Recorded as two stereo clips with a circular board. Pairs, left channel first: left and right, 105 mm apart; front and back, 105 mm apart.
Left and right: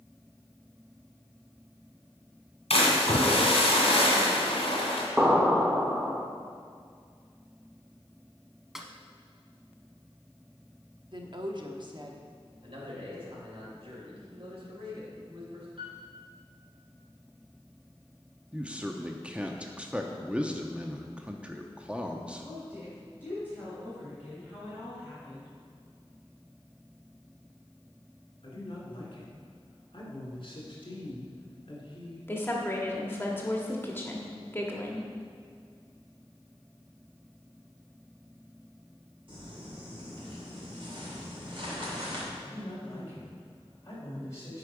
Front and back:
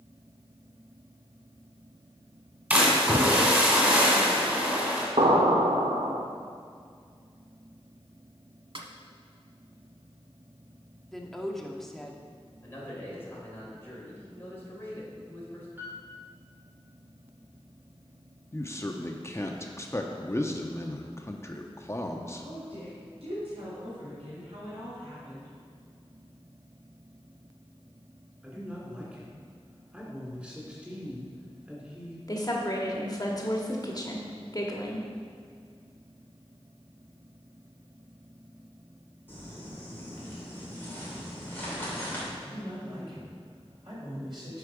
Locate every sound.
2.7 s a splash: 105° left, 2.0 m
5.2 s an explosion: 170° right, 0.7 m
8.8 s a snare drum: 175° right, 0.8 m
11.1 s a woman speaking: 85° right, 0.9 m
12.6 s a man speaking: 70° right, 2.5 m
15.8 s a piano: 110° right, 2.5 m
18.5 s a man speaking: 25° right, 0.6 m
22.4 s a woman speaking: 165° right, 3 m
28.4 s a man speaking: 105° left, 2 m
32.3 s a woman speaking: 30° left, 1.3 m
39.3 s crumpling: 70° right, 3 m
42.4 s a man speaking: 145° left, 3 m